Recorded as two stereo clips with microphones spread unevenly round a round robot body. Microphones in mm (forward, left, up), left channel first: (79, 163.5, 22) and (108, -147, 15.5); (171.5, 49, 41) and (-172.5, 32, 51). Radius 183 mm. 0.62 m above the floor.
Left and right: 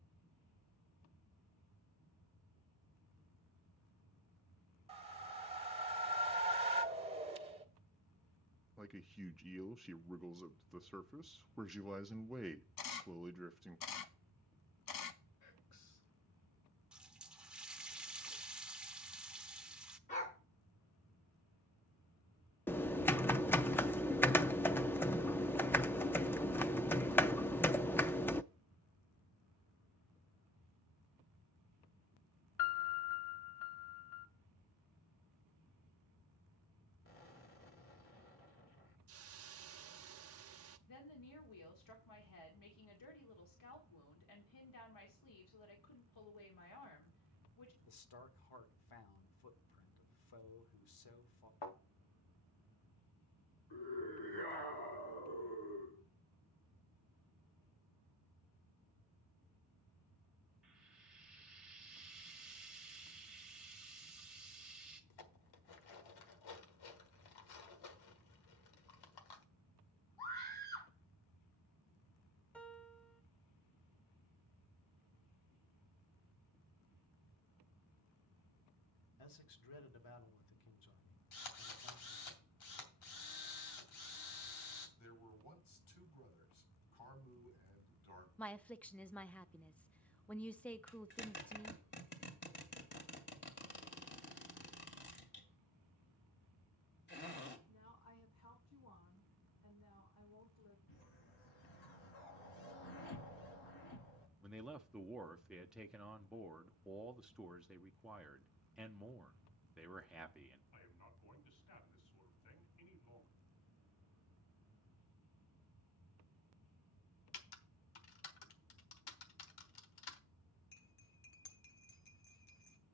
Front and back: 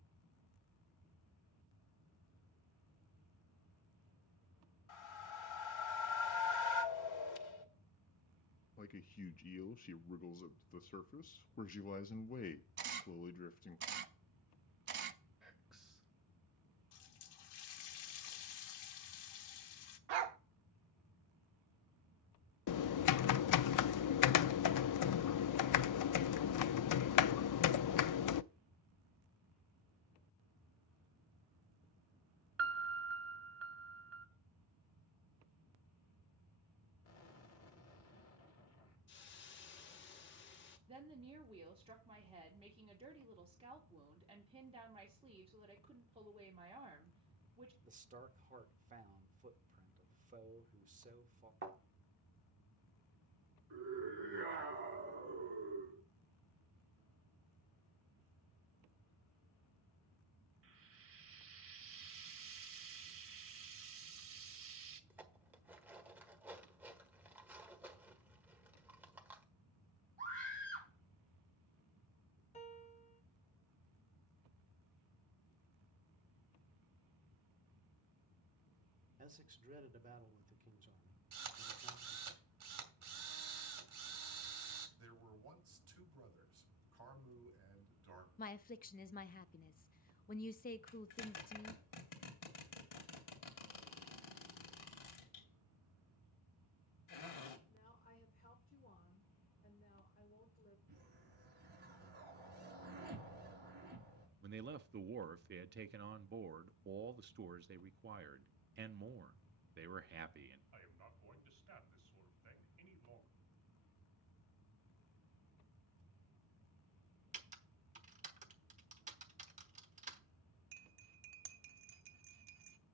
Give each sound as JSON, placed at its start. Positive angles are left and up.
{"t": 4.9, "sound": "a whoosh", "azimuth_deg": -15, "distance_m": 1.4}
{"t": 8.8, "sound": "a man speaking", "azimuth_deg": 0, "distance_m": 0.5}
{"t": 12.8, "sound": "a camera shutter", "azimuth_deg": 125, "distance_m": 0.9}
{"t": 15.4, "sound": "whispering", "azimuth_deg": 95, "distance_m": 1.3}
{"t": 16.9, "sound": "a running tap", "azimuth_deg": 5, "distance_m": 1.1}
{"t": 20.1, "sound": "a dog barking", "azimuth_deg": 170, "distance_m": 0.8}
{"t": 22.7, "sound": "typing on a keyboard", "azimuth_deg": 10, "distance_m": 0.6}
{"t": 32.6, "sound": "a piano", "azimuth_deg": 135, "distance_m": 0.9}
{"t": 37.0, "sound": "an explosion", "azimuth_deg": 50, "distance_m": 2.5}
{"t": 39.1, "sound": "a hiss", "azimuth_deg": -50, "distance_m": 1.0}
{"t": 40.9, "sound": "a woman speaking", "azimuth_deg": 110, "distance_m": 2.0}
{"t": 47.8, "sound": "a man speaking", "azimuth_deg": 115, "distance_m": 1.5}
{"t": 51.6, "sound": "a thud", "azimuth_deg": 120, "distance_m": 4.5}
{"t": 53.7, "sound": "a scream", "azimuth_deg": 125, "distance_m": 7.0}
{"t": 60.6, "sound": "frying", "azimuth_deg": -170, "distance_m": 1.3}
{"t": 65.1, "sound": "dishes clattering", "azimuth_deg": 95, "distance_m": 1.5}
{"t": 70.2, "sound": "a scream", "azimuth_deg": 115, "distance_m": 6.5}
{"t": 72.5, "sound": "a piano", "azimuth_deg": 15, "distance_m": 1.0}
{"t": 79.2, "sound": "a man speaking", "azimuth_deg": 115, "distance_m": 1.7}
{"t": 81.3, "sound": "a drill", "azimuth_deg": 135, "distance_m": 2.5}
{"t": 85.0, "sound": "a man speaking", "azimuth_deg": 135, "distance_m": 4.0}
{"t": 88.4, "sound": "a woman speaking", "azimuth_deg": 10, "distance_m": 0.6}
{"t": 90.9, "sound": "a zipper", "azimuth_deg": 35, "distance_m": 2.5}
{"t": 97.7, "sound": "a woman speaking", "azimuth_deg": 70, "distance_m": 1.9}
{"t": 100.9, "sound": "a whoosh", "azimuth_deg": 120, "distance_m": 3.5}
{"t": 104.4, "sound": "a man speaking", "azimuth_deg": -165, "distance_m": 0.6}
{"t": 110.7, "sound": "a man speaking", "azimuth_deg": 140, "distance_m": 3.0}
{"t": 117.3, "sound": "typing on a keyboard", "azimuth_deg": 110, "distance_m": 1.3}
{"t": 120.7, "sound": "cutlery clinking", "azimuth_deg": 160, "distance_m": 1.0}